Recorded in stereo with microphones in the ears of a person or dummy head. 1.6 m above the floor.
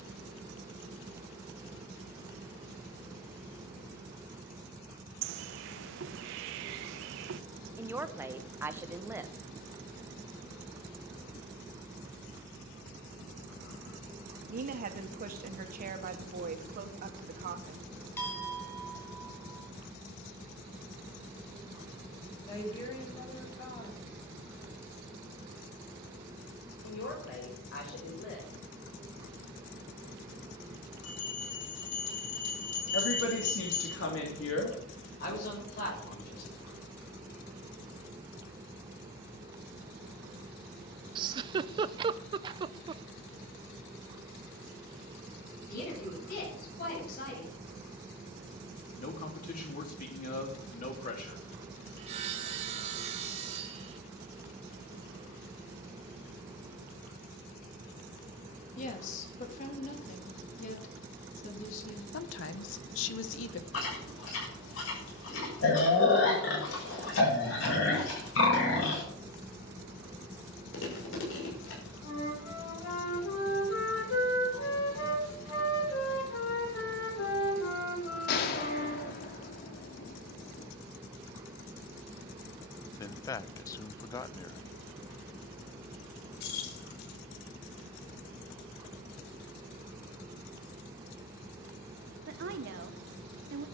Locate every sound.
5.2 s a bird: 70° right (ahead or behind), 0.6 m
7.8 s a woman speaking: 15° right (ahead or behind), 1.2 m
14.5 s a woman speaking: 50° right (ahead or behind), 1.4 m
18.2 s a clink: 15° left (ahead or behind), 5.5 m
22.5 s a woman speaking: 25° left (ahead or behind), 8 m
26.8 s a woman speaking: 75° left (ahead or behind), 7 m
31.0 s a bell: 80° left, 7.5 m
32.9 s a woman speaking: 85° left, 3 m
35.2 s a man speaking: 55° left (ahead or behind), 7 m
41.1 s a giggle: 30° right (ahead or behind), 0.6 m
45.7 s a woman speaking: 55° left (ahead or behind), 8.5 m
49.0 s a man speaking: 50° left (ahead or behind), 3.5 m
52.0 s sawing: 40° right (ahead or behind), 1.8 m
58.8 s a woman speaking: 45° left (ahead or behind), 3.5 m
62.1 s a woman speaking: 85° left, 1.4 m
63.7 s chewing: 85° left, 7.5 m
70.7 s chewing: 80° left, 7 m
72.0 s a flute: 85° left, 5.5 m
78.3 s a gunshot: 60° left (ahead or behind), 1.8 m
83.0 s a man speaking: 20° left (ahead or behind), 0.7 m
86.4 s keys jangling: 65° left (ahead or behind), 3.5 m
92.3 s a woman speaking: 65° right (ahead or behind), 1.6 m